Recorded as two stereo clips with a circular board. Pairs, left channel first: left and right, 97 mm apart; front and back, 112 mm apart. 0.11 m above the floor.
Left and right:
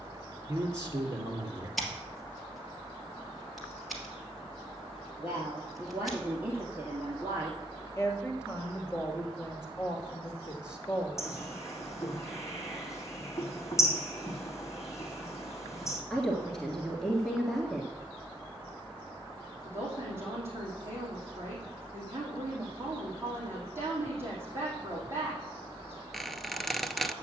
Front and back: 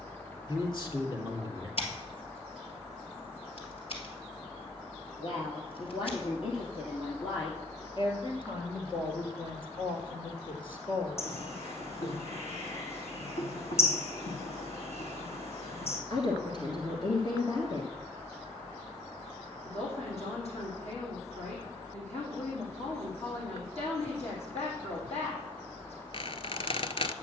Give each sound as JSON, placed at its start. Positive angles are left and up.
{"t": 0.5, "sound": "a man speaking", "azimuth_deg": -35, "distance_m": 3.0}
{"t": 1.8, "sound": "scissors", "azimuth_deg": 0, "distance_m": 2.5}
{"t": 5.2, "sound": "a woman speaking", "azimuth_deg": -20, "distance_m": 2.0}
{"t": 8.0, "sound": "a woman speaking", "azimuth_deg": 35, "distance_m": 2.5}
{"t": 11.2, "sound": "a bird", "azimuth_deg": 30, "distance_m": 2.5}
{"t": 16.1, "sound": "a woman speaking", "azimuth_deg": 5, "distance_m": 1.7}
{"t": 19.6, "sound": "a woman speaking", "azimuth_deg": -25, "distance_m": 4.5}
{"t": 26.1, "sound": "a squeak", "azimuth_deg": 0, "distance_m": 0.7}